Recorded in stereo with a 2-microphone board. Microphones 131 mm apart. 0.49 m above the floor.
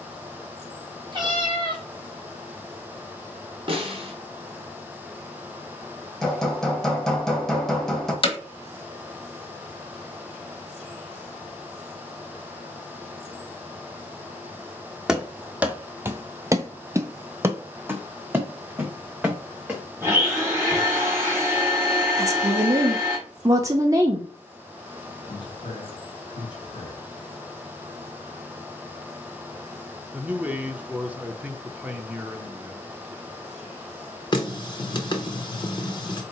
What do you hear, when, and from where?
1.1 s a cat meowing: 35° right (ahead or behind), 2 m
3.7 s a snare drum: 45° right (ahead or behind), 1.1 m
6.2 s hammering: 5° left (ahead or behind), 1.3 m
8.2 s hammering: 45° left (ahead or behind), 1.0 m
15.1 s running footsteps: 5° right (ahead or behind), 0.9 m; by 20.7 s 10° right (ahead or behind), 2.5 m
20.0 s a blender: 20° right (ahead or behind), 2 m
22.2 s a woman speaking: 25° right (ahead or behind), 0.7 m
25.2 s a man speaking: 35° left (ahead or behind), 1.3 m
30.1 s a man speaking: 10° right (ahead or behind), 0.7 m
34.3 s a running tap: 35° left (ahead or behind), 0.9 m